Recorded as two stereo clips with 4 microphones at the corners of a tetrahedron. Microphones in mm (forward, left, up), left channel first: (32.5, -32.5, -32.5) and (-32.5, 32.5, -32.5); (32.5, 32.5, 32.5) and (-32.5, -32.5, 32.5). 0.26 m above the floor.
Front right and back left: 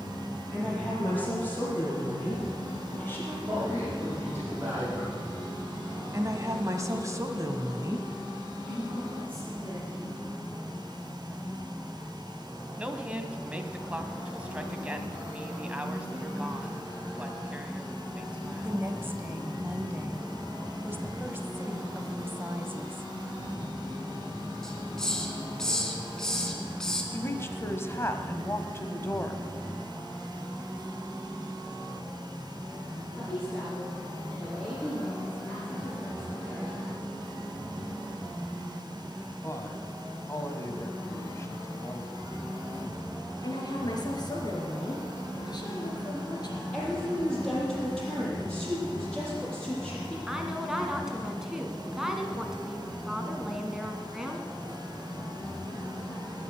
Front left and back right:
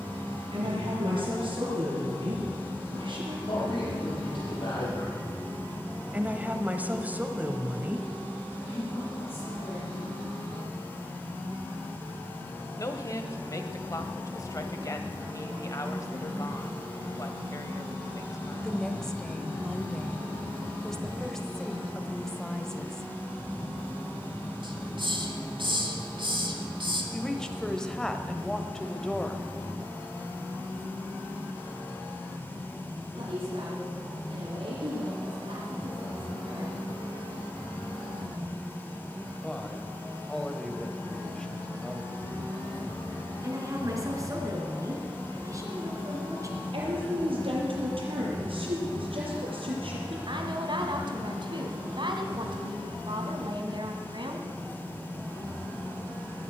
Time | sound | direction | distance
0.5 | a woman speaking | 120° right | 7 m
3.5 | a man speaking | 65° left | 7.5 m
6.1 | a woman speaking | 160° left | 1.2 m
8.6 | a woman speaking | 30° left | 7.5 m
12.8 | a woman speaking | 70° left | 1.1 m
18.6 | a woman speaking | 120° left | 1.1 m
24.6 | a hiss | 130° right | 1.8 m
27.1 | a woman speaking | 30° right | 1.1 m
33.2 | a woman speaking | 125° right | 3.5 m
39.4 | a man speaking | 30° right | 1.6 m
43.4 | a woman speaking | 85° right | 3.5 m
46.7 | a woman speaking | 130° right | 6 m
50.3 | a woman speaking | 140° right | 1.7 m